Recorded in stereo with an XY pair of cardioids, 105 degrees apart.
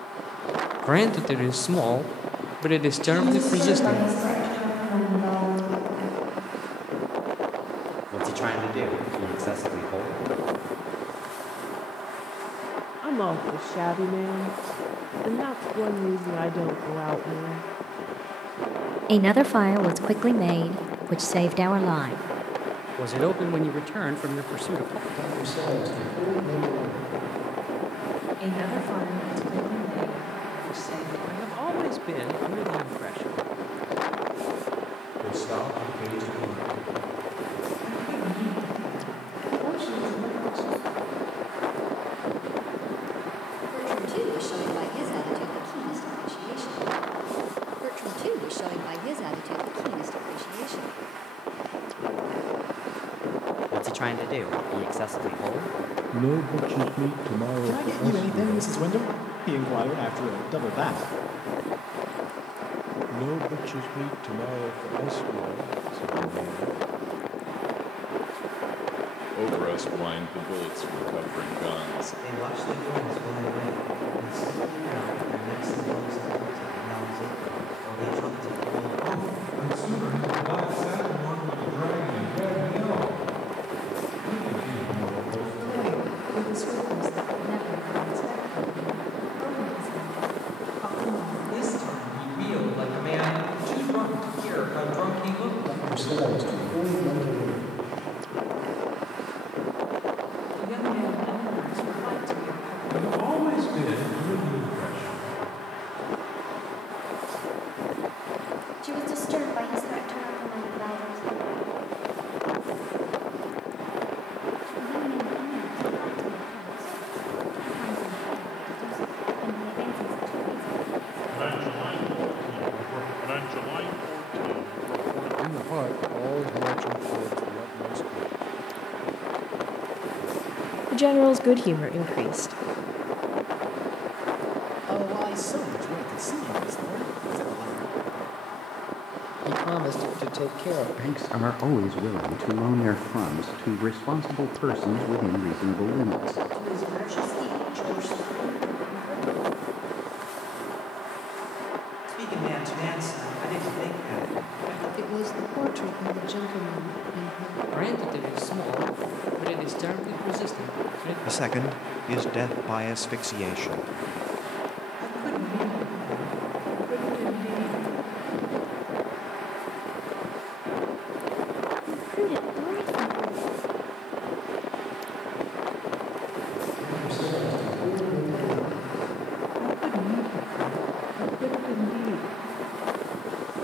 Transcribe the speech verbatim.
Granted, it is small, but it is terribly persistent. What's he trying to do? Be excessively bold? I'm awfully shabby, man. And that's one reason I don't go out more. Another fire was quickly made, which saved our line. Was it open when you returned from your pursuit of yourselves? Another fire was quickly made, which saved our line. I have always been under the impression. We'll stop on page one. Bertram, too, is showing by his attitude the keenest appreciation. Bertram, too, is showing by his attitude the keenest appreciation. What's he trying to do? Be excessively bold? No butcher's meat tomorrow. Can I get you anything, Missus Wyndham? He inquired after a double bath. No butcher's meat tomorrow for Esquire, said the man. Over us whined the bullets from covering guns. They watched the guns fly away, and slowly now their necks and lungs and hearts at the mouths open, while they trumpeted all along. And sooner the black satin one with the dragon and red hill. With the swiftness that could never have been expected, this time he reeled like a man too drunk to hear how drunk he looked. You said I was too old. She was disturbed by his threat to reprimand the others. In the heart, all is marching towards the utmost good. The general's good humor increased. Oh, I so enjoyed to see you, Miss Thorne, said the latter. He promised to take care of it. Banks are always willing to loan their funds to responsible persons within reasonable limits. To his gracious age, George Speaking man to man, son, I didn't think that. It was the portrait of the gentleman in her. Granted, it is small, but it is terribly persistent. The second is death by asphyxiation. I couldn't read it. I couldn't indeed.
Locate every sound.
0.8 s a man speaking: 20° left, 1.0 m
3.0 s a woman speaking: 45° left, 10 m
8.1 s a man speaking: 30° right, 3.5 m
13.0 s a woman speaking: 5° left, 0.6 m
19.1 s a woman speaking: 15° right, 0.7 m
23.0 s a man speaking: 15° right, 0.8 m
25.1 s a man speaking: 55° left, 6 m
28.4 s a woman speaking: 10° left, 4.5 m
31.3 s a man speaking: 15° right, 1.1 m
35.2 s a man speaking: 35° left, 6 m
37.8 s a woman speaking: 60° left, 6.5 m
39.5 s a woman speaking: 50° right, 3.5 m
43.7 s a woman speaking: 15° left, 5 m
47.8 s a woman speaking: 65° right, 1.2 m
53.7 s a man speaking: 30° left, 1.2 m
56.1 s a man speaking: 45° right, 0.8 m
57.6 s a man speaking: 45° left, 1.8 m
63.1 s a man speaking: 10° right, 1.0 m
69.3 s a man speaking: 40° left, 1.5 m
72.2 s a man speaking: 25° left, 6.5 m
79.0 s a man speaking: 25° left, 6 m
85.6 s a woman speaking: 15° left, 7.5 m
91.5 s a woman speaking: 60° left, 6 m
95.6 s a man speaking: 10° left, 8 m
100.4 s a woman speaking: 50° left, 4.5 m
102.9 s a man speaking: 20° left, 6 m
108.8 s a woman speaking: 15° left, 4.5 m
114.7 s a woman speaking: 35° left, 2 m
121.3 s a man speaking: 10° right, 4.5 m
123.2 s a man speaking: 40° left, 2.5 m
125.4 s a man speaking: 35° right, 1.0 m
130.9 s a woman speaking: 30° left, 0.6 m
134.9 s a man speaking: 15° right, 2 m
139.5 s a man speaking: 60° left, 1.3 m
141.0 s a man speaking: 40° left, 0.6 m
146.5 s a woman speaking: 25° left, 7 m
152.1 s a man speaking: 45° left, 5.5 m
155.0 s a woman speaking: 55° left, 1.7 m
157.7 s a man speaking: 70° left, 1.6 m
161.2 s a man speaking: 20° left, 0.8 m
165.0 s a woman speaking: 35° right, 4.5 m
171.9 s a woman speaking: 35° left, 0.9 m
176.7 s a man speaking: 60° left, 6 m
179.6 s a woman speaking: 35° left, 1.6 m